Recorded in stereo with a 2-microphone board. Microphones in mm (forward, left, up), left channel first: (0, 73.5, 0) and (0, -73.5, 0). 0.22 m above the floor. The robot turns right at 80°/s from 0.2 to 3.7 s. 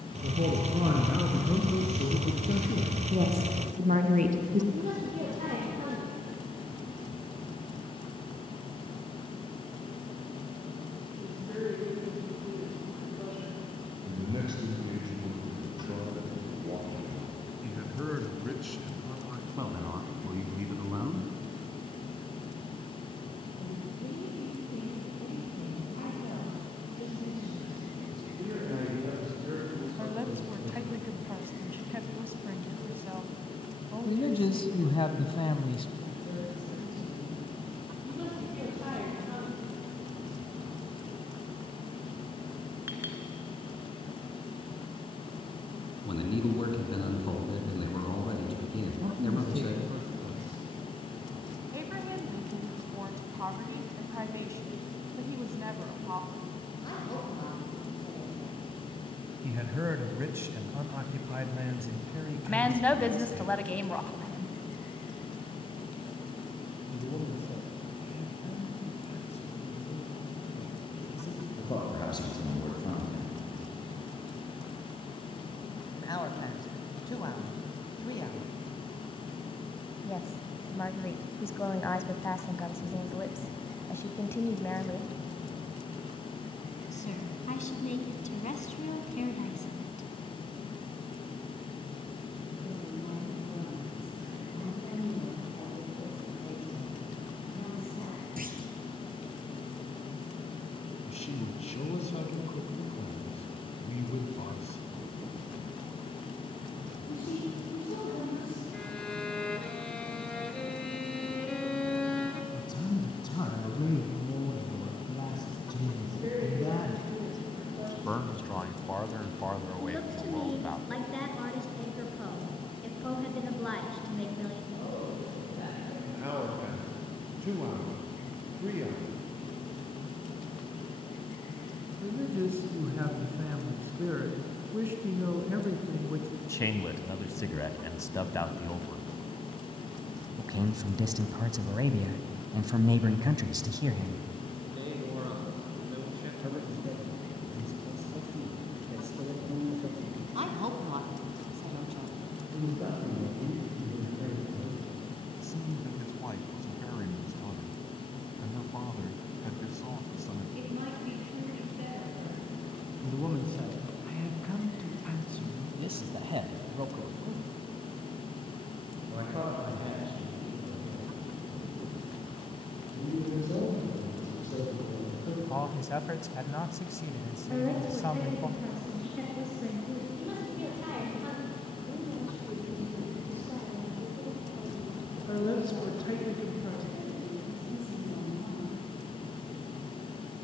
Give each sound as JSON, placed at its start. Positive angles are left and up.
{"t": 0.2, "sound": "a man speaking", "azimuth_deg": -85, "distance_m": 3.0}
{"t": 3.1, "sound": "a woman speaking", "side_deg": -40, "distance_m": 2.5}
{"t": 4.7, "sound": "a woman speaking", "side_deg": -45, "distance_m": 6.0}
{"t": 11.2, "sound": "a woman speaking", "side_deg": 5, "distance_m": 8.0}
{"t": 14.1, "sound": "a man speaking", "side_deg": -30, "distance_m": 5.5}
{"t": 17.6, "sound": "a man speaking", "side_deg": 0, "distance_m": 2.5}
{"t": 19.6, "sound": "a man speaking", "side_deg": -20, "distance_m": 2.0}
{"t": 23.6, "sound": "a woman speaking", "side_deg": 70, "distance_m": 4.0}
{"t": 28.1, "sound": "a man speaking", "side_deg": -30, "distance_m": 9.0}
{"t": 30.0, "sound": "a woman speaking", "side_deg": -15, "distance_m": 1.7}
{"t": 34.0, "sound": "a man speaking", "side_deg": 35, "distance_m": 1.3}
{"t": 36.0, "sound": "a woman speaking", "side_deg": 60, "distance_m": 9.5}
{"t": 38.0, "sound": "a woman speaking", "side_deg": -10, "distance_m": 6.0}
{"t": 42.9, "sound": "a clink", "side_deg": -15, "distance_m": 2.5}
{"t": 46.0, "sound": "a man speaking", "side_deg": 40, "distance_m": 3.0}
{"t": 49.0, "sound": "a man speaking", "side_deg": -55, "distance_m": 1.7}
{"t": 51.7, "sound": "a woman speaking", "side_deg": -20, "distance_m": 1.6}
{"t": 56.8, "sound": "a woman speaking", "side_deg": 30, "distance_m": 5.0}
{"t": 59.4, "sound": "a man speaking", "side_deg": -15, "distance_m": 1.3}
{"t": 62.5, "sound": "a woman speaking", "side_deg": 10, "distance_m": 1.4}
{"t": 66.9, "sound": "a man speaking", "side_deg": 45, "distance_m": 4.5}
{"t": 71.6, "sound": "a man speaking", "side_deg": 30, "distance_m": 4.5}
{"t": 76.0, "sound": "a man speaking", "side_deg": 30, "distance_m": 1.8}
{"t": 80.0, "sound": "a woman speaking", "side_deg": 15, "distance_m": 1.3}
{"t": 86.9, "sound": "a woman speaking", "side_deg": 55, "distance_m": 2.0}
{"t": 92.6, "sound": "a woman speaking", "side_deg": 40, "distance_m": 5.5}
{"t": 98.4, "sound": "a clunk", "side_deg": -75, "distance_m": 1.5}
{"t": 101.0, "sound": "a man speaking", "side_deg": 50, "distance_m": 2.0}
{"t": 107.1, "sound": "a woman speaking", "side_deg": 70, "distance_m": 5.5}
{"t": 108.7, "sound": "a violin", "side_deg": 5, "distance_m": 2.0}
{"t": 112.5, "sound": "a man speaking", "side_deg": 30, "distance_m": 1.8}
{"t": 116.0, "sound": "a woman speaking", "side_deg": -25, "distance_m": 5.0}
{"t": 118.0, "sound": "a man speaking", "side_deg": 10, "distance_m": 1.2}
{"t": 119.8, "sound": "a woman speaking", "side_deg": 5, "distance_m": 2.5}
{"t": 124.7, "sound": "a man speaking", "side_deg": 75, "distance_m": 8.0}
{"t": 126.0, "sound": "a man speaking", "side_deg": -15, "distance_m": 4.5}
{"t": 132.0, "sound": "a man speaking", "side_deg": -15, "distance_m": 3.0}
{"t": 136.5, "sound": "a man speaking", "side_deg": 20, "distance_m": 1.2}
{"t": 140.4, "sound": "a man speaking", "side_deg": -25, "distance_m": 1.1}
{"t": 144.7, "sound": "a man speaking", "side_deg": -30, "distance_m": 3.0}
{"t": 146.4, "sound": "a man speaking", "side_deg": -20, "distance_m": 4.0}
{"t": 150.3, "sound": "a woman speaking", "side_deg": -45, "distance_m": 2.0}
{"t": 152.5, "sound": "a man speaking", "side_deg": -20, "distance_m": 6.5}
{"t": 155.4, "sound": "a man speaking", "side_deg": 20, "distance_m": 1.3}
{"t": 160.6, "sound": "a woman speaking", "side_deg": -55, "distance_m": 2.0}
{"t": 163.0, "sound": "a man speaking", "side_deg": 10, "distance_m": 2.0}
{"t": 165.8, "sound": "a man speaking", "side_deg": -40, "distance_m": 1.3}
{"t": 169.1, "sound": "a man speaking", "side_deg": -35, "distance_m": 4.0}
{"t": 172.9, "sound": "a man speaking", "side_deg": 60, "distance_m": 8.5}
{"t": 175.5, "sound": "a man speaking", "side_deg": 20, "distance_m": 1.0}
{"t": 177.5, "sound": "a woman speaking", "side_deg": 5, "distance_m": 3.5}
{"t": 180.2, "sound": "a woman speaking", "side_deg": -10, "distance_m": 8.0}
{"t": 181.8, "sound": "a woman speaking", "side_deg": 10, "distance_m": 7.0}
{"t": 185.3, "sound": "a woman speaking", "side_deg": 30, "distance_m": 4.0}
{"t": 186.9, "sound": "a woman speaking", "side_deg": 60, "distance_m": 9.0}